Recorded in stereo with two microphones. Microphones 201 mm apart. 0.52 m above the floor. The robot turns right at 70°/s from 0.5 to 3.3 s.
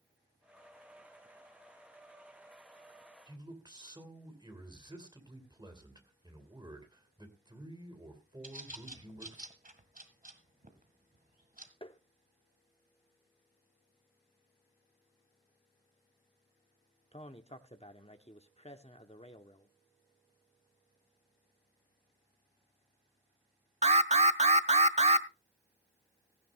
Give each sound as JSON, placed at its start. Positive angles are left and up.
{"t": 3.3, "sound": "a man speaking", "side_deg": -25, "distance_m": 2.5}
{"t": 8.4, "sound": "a bird", "side_deg": -45, "distance_m": 1.7}
{"t": 11.8, "sound": "tapping", "side_deg": 30, "distance_m": 0.6}
{"t": 17.1, "sound": "a man speaking", "side_deg": 35, "distance_m": 0.8}
{"t": 23.8, "sound": "an alarm", "side_deg": -35, "distance_m": 0.7}